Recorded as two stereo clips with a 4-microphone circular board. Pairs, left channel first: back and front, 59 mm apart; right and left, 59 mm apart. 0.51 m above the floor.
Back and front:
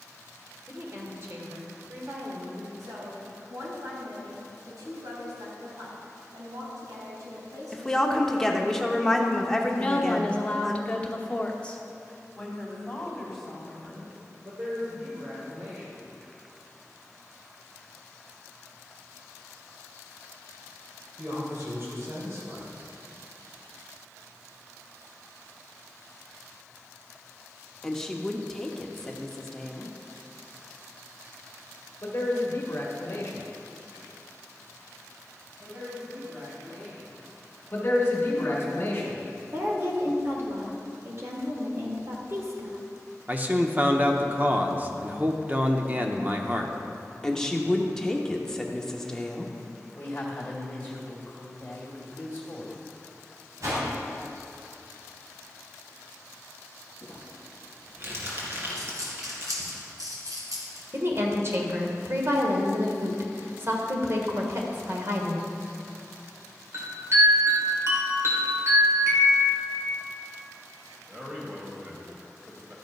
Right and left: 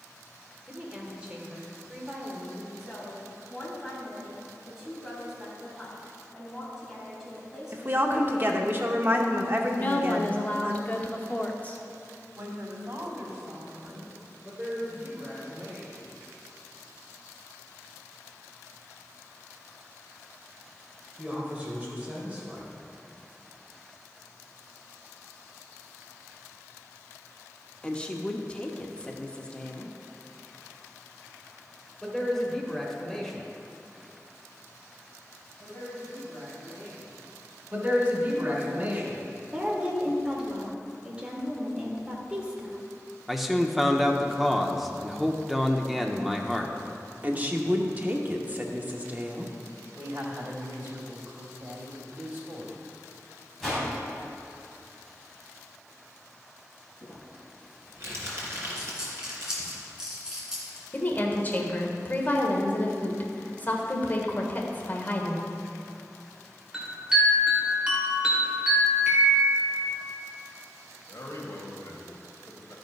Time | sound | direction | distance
0.7 | a woman speaking | 25° left | 1.7 m
2.8 | a woman speaking | straight ahead | 3 m
7.7 | a woman speaking | 105° left | 0.8 m
9.7 | a woman speaking | 130° right | 1.0 m
12.3 | a woman speaking | 100° left | 2.5 m
14.4 | a man speaking | 40° left | 1.6 m
21.2 | a man speaking | 25° left | 2.5 m
27.8 | a woman speaking | 120° right | 0.8 m
32.0 | a man speaking | straight behind | 1.1 m
35.6 | a man speaking | 40° right | 3 m
37.7 | a man speaking | 135° left | 2 m
39.5 | a woman speaking | 20° left | 1.6 m
43.3 | a man speaking | 10° left | 0.7 m
47.2 | a woman speaking | 110° left | 0.9 m
49.9 | a man speaking | 120° left | 2.0 m
53.6 | a whoosh | straight ahead | 3.5 m
57.0 | crumpling | 45° left | 2.5 m
58.8 | a dropped coin | 10° left | 2 m
60.9 | a woman speaking | 35° right | 1.3 m
66.7 | a chime | 20° left | 2 m
71.1 | a man speaking | 55° right | 2 m